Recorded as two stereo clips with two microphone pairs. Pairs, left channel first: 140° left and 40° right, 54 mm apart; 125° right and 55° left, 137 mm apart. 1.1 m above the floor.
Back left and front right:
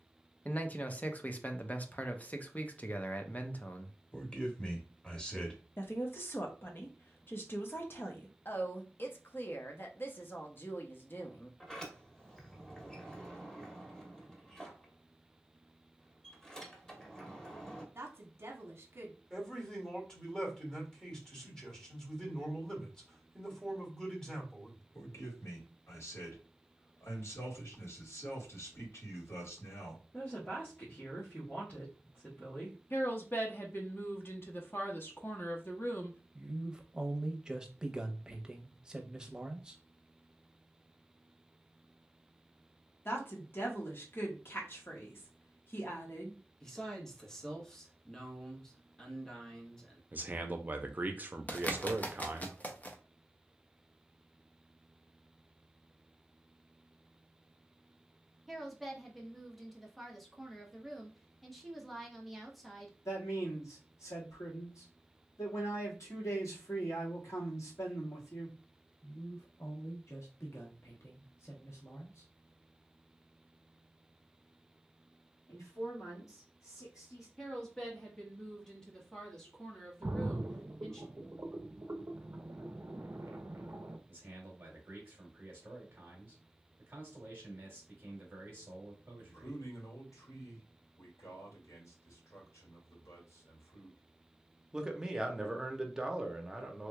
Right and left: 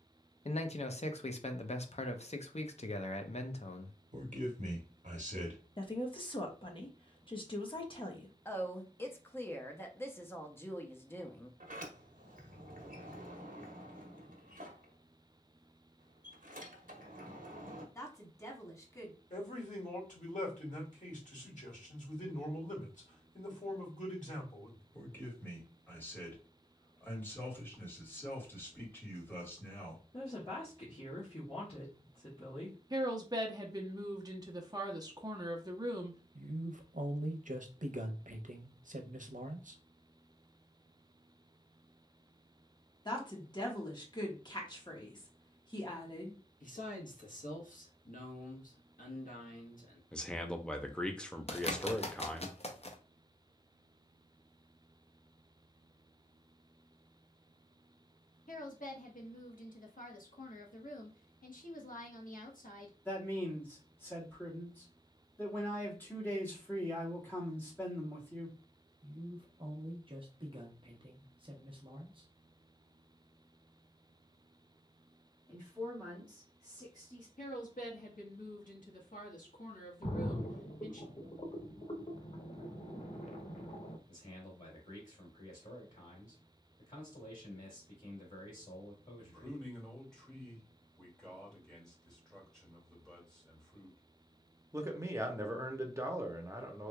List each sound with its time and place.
0.5 s a man speaking: 160° right, 0.6 m
4.1 s a man speaking: 70° left, 1.1 m
5.8 s a woman speaking: 175° right, 0.9 m
8.4 s a woman speaking: 170° left, 0.7 m
11.6 s a sliding door: 60° left, 0.9 m
17.9 s a woman speaking: 60° right, 1.0 m
19.3 s a man speaking: 145° right, 1.9 m
24.9 s a man speaking: 165° left, 2 m
30.1 s a woman speaking: 170° right, 1.2 m
32.9 s a woman speaking: 110° left, 0.8 m
36.4 s a man speaking: 35° left, 0.6 m
43.0 s a woman speaking: straight behind, 1.2 m
46.6 s a man speaking: 140° right, 1.2 m
50.1 s a man speaking: 45° right, 0.5 m
51.5 s a bird: 165° right, 0.6 m
58.5 s a woman speaking: 130° right, 1.0 m
63.0 s a man speaking: 160° left, 2 m
69.0 s a man speaking: 105° left, 0.8 m
75.5 s a woman speaking: 155° left, 1.7 m
77.4 s a woman speaking: 145° right, 1.4 m
80.0 s a splash: 85° right, 0.7 m
84.1 s a man speaking: 100° right, 1.4 m
89.2 s a man speaking: 150° left, 2.5 m
94.7 s a man speaking: 25° left, 0.6 m